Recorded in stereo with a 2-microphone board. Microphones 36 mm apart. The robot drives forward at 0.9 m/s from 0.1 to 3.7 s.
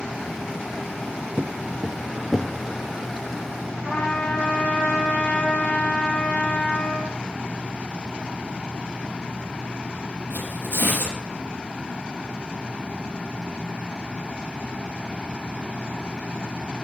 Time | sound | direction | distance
1.4 | footsteps | 60° right (ahead or behind) | 0.5 m
3.8 | a trumpet | 35° left (ahead or behind) | 9.5 m
10.3 | tearing paper | 65° left (ahead or behind) | 7.5 m